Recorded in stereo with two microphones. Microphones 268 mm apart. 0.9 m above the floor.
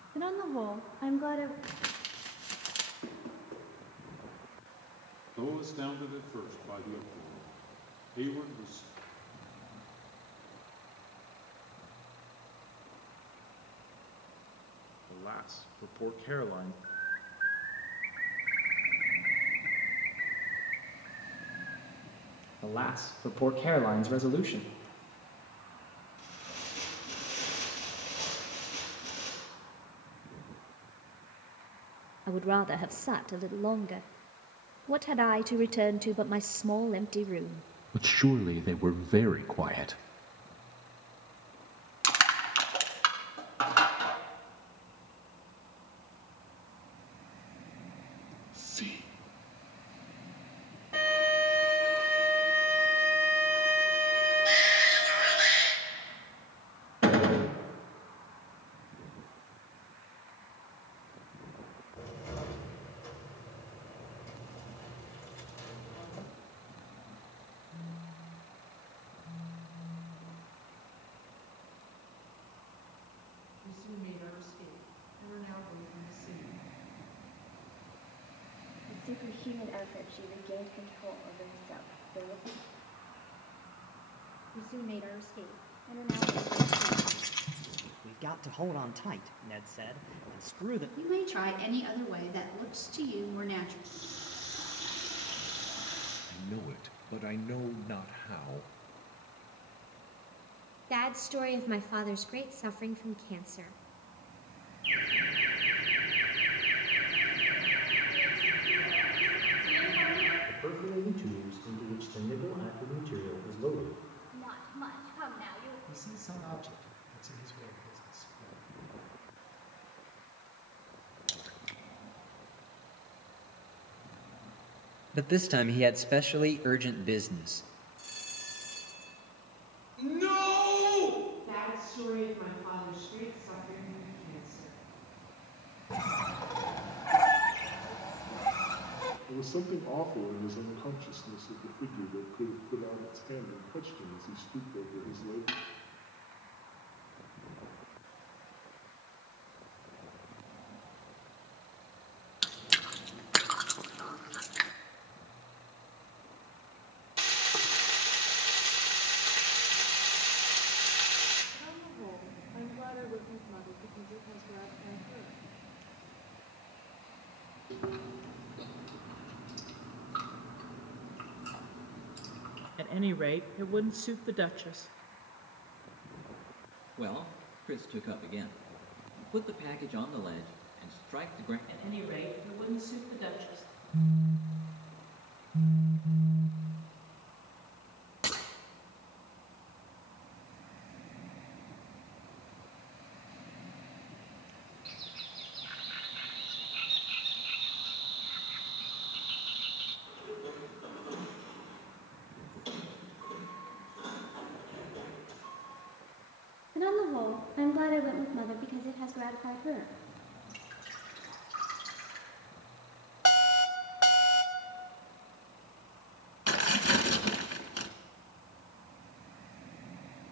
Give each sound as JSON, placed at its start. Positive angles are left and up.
{"t": 0.1, "sound": "a woman speaking", "side_deg": -30, "distance_m": 0.6}
{"t": 1.6, "sound": "crumpling", "side_deg": -55, "distance_m": 1.1}
{"t": 3.0, "sound": "knocking", "side_deg": -80, "distance_m": 5.0}
{"t": 5.4, "sound": "a man speaking", "side_deg": -20, "distance_m": 2.5}
{"t": 8.9, "sound": "a drawer", "side_deg": -50, "distance_m": 8.5}
{"t": 15.1, "sound": "a man speaking", "side_deg": 45, "distance_m": 0.8}
{"t": 16.8, "sound": "a bird", "side_deg": 35, "distance_m": 1.7}
{"t": 22.6, "sound": "a man speaking", "side_deg": 20, "distance_m": 1.1}
{"t": 26.2, "sound": "tearing paper", "side_deg": -40, "distance_m": 9.0}
{"t": 32.3, "sound": "a woman speaking", "side_deg": -30, "distance_m": 0.5}
{"t": 37.9, "sound": "a man speaking", "side_deg": -15, "distance_m": 0.5}
{"t": 42.0, "sound": "crushing", "side_deg": -55, "distance_m": 1.5}
{"t": 48.2, "sound": "whispering", "side_deg": -25, "distance_m": 1.3}
{"t": 50.9, "sound": "a violin", "side_deg": -10, "distance_m": 6.0}
{"t": 54.5, "sound": "a shout", "side_deg": -40, "distance_m": 3.0}
{"t": 57.0, "sound": "a gunshot", "side_deg": -45, "distance_m": 1.4}
{"t": 62.0, "sound": "a cupboard door", "side_deg": 10, "distance_m": 3.5}
{"t": 67.7, "sound": "a phone buzzing", "side_deg": -50, "distance_m": 3.5}
{"t": 73.6, "sound": "a woman speaking", "side_deg": -60, "distance_m": 8.0}
{"t": 78.9, "sound": "a woman speaking", "side_deg": 5, "distance_m": 2.0}
{"t": 82.5, "sound": "a snare drum", "side_deg": -30, "distance_m": 7.0}
{"t": 84.5, "sound": "a woman speaking", "side_deg": -5, "distance_m": 2.0}
{"t": 86.1, "sound": "crumpling", "side_deg": 15, "distance_m": 0.8}
{"t": 88.0, "sound": "a man speaking", "side_deg": -25, "distance_m": 0.8}
{"t": 91.0, "sound": "a woman speaking", "side_deg": -70, "distance_m": 2.5}
{"t": 93.8, "sound": "a running tap", "side_deg": -25, "distance_m": 9.0}
{"t": 96.3, "sound": "a man speaking", "side_deg": 35, "distance_m": 0.7}
{"t": 100.9, "sound": "a woman speaking", "side_deg": -30, "distance_m": 0.9}
{"t": 104.8, "sound": "an alarm", "side_deg": -70, "distance_m": 7.0}
{"t": 110.5, "sound": "a man speaking", "side_deg": -10, "distance_m": 4.0}
{"t": 114.3, "sound": "a woman speaking", "side_deg": -5, "distance_m": 2.5}
{"t": 115.9, "sound": "a man speaking", "side_deg": 0, "distance_m": 5.0}
{"t": 121.3, "sound": "a crack", "side_deg": -45, "distance_m": 0.8}
{"t": 125.1, "sound": "a man speaking", "side_deg": -30, "distance_m": 0.6}
{"t": 128.0, "sound": "a bell", "side_deg": -45, "distance_m": 4.0}
{"t": 130.0, "sound": "a shout", "side_deg": -35, "distance_m": 7.0}
{"t": 131.5, "sound": "a woman speaking", "side_deg": -70, "distance_m": 8.5}
{"t": 135.9, "sound": "a squeak", "side_deg": 15, "distance_m": 0.8}
{"t": 139.3, "sound": "a man speaking", "side_deg": 20, "distance_m": 2.5}
{"t": 145.5, "sound": "a snare drum", "side_deg": -85, "distance_m": 3.5}
{"t": 152.4, "sound": "chewing", "side_deg": 0, "distance_m": 0.8}
{"t": 157.2, "sound": "frying", "side_deg": -20, "distance_m": 2.0}
{"t": 161.5, "sound": "a woman speaking", "side_deg": -25, "distance_m": 2.5}
{"t": 167.7, "sound": "chewing", "side_deg": -55, "distance_m": 2.5}
{"t": 172.8, "sound": "a woman speaking", "side_deg": -45, "distance_m": 0.7}
{"t": 177.0, "sound": "a man speaking", "side_deg": -40, "distance_m": 1.3}
{"t": 181.7, "sound": "a woman speaking", "side_deg": -80, "distance_m": 7.5}
{"t": 183.9, "sound": "a phone buzzing", "side_deg": -25, "distance_m": 0.7}
{"t": 188.2, "sound": "breaking glass", "side_deg": 20, "distance_m": 6.5}
{"t": 194.8, "sound": "a bird", "side_deg": -70, "distance_m": 1.8}
{"t": 200.1, "sound": "a sliding door", "side_deg": -20, "distance_m": 7.0}
{"t": 206.8, "sound": "a woman speaking", "side_deg": -30, "distance_m": 1.7}
{"t": 210.5, "sound": "dripping", "side_deg": -30, "distance_m": 9.0}
{"t": 213.2, "sound": "an alarm", "side_deg": 55, "distance_m": 1.0}
{"t": 216.5, "sound": "tearing paper", "side_deg": 55, "distance_m": 1.3}